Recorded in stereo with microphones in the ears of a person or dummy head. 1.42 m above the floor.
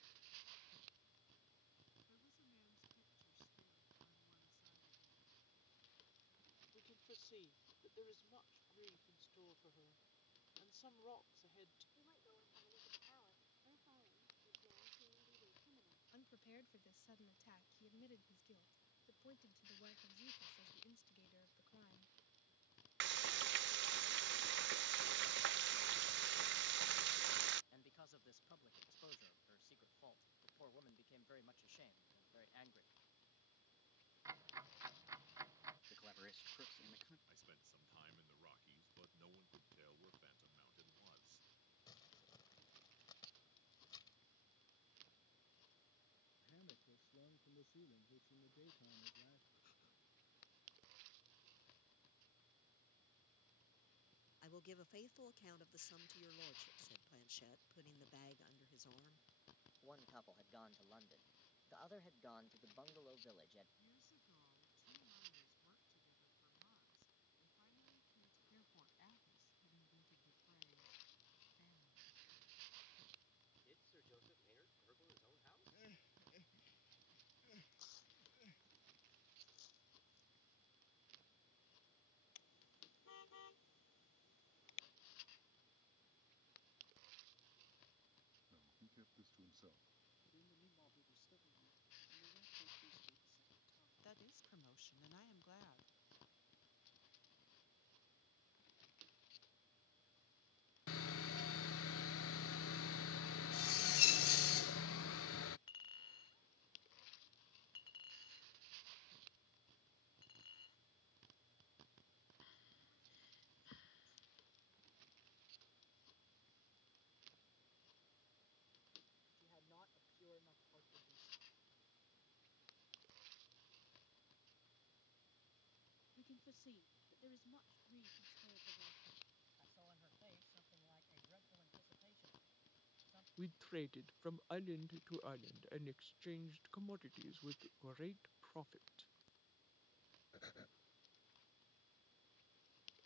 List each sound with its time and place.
2.1 s a woman speaking: 90° left
6.7 s a woman speaking: 30° left (ahead or behind)
11.9 s a woman speaking: 15° left (ahead or behind)
13.6 s a woman speaking: 25° right (ahead or behind)
16.1 s a woman speaking: 50° left (ahead or behind)
23.0 s frying: 60° right (ahead or behind)
27.7 s a man speaking: 75° left (ahead or behind)
34.2 s ticking: 20° right (ahead or behind)
35.9 s a man speaking: centre (ahead or behind)
37.3 s a man speaking: 65° right (ahead or behind)
41.9 s crumpling: 20° left (ahead or behind)
46.4 s a man speaking: 75° left (ahead or behind)
49.5 s breathing: 50° left (ahead or behind)
54.4 s a woman speaking: 45° left (ahead or behind)
59.8 s a man speaking: 5° left (ahead or behind)
63.8 s a woman speaking: 85° left
68.5 s a woman speaking: 55° left (ahead or behind)
73.6 s a man speaking: 10° left (ahead or behind)
75.7 s crying: 50° left (ahead or behind)
77.7 s tearing paper: 85° left
82.3 s a car horn: 75° left (ahead or behind)
88.5 s a man speaking: 25° right (ahead or behind)
90.3 s a woman speaking: 30° left (ahead or behind)
94.0 s a woman speaking: 75° left (ahead or behind)
100.9 s sawing: 70° left (ahead or behind)
105.7 s a clink: 30° left (ahead or behind)
112.4 s breathing: 65° left (ahead or behind)
119.4 s a man speaking: 20° left (ahead or behind)
126.2 s a woman speaking: 65° left (ahead or behind)
129.6 s a man speaking: 10° right (ahead or behind)
133.4 s a woman speaking: 5° right (ahead or behind)
140.3 s breathing: 20° left (ahead or behind)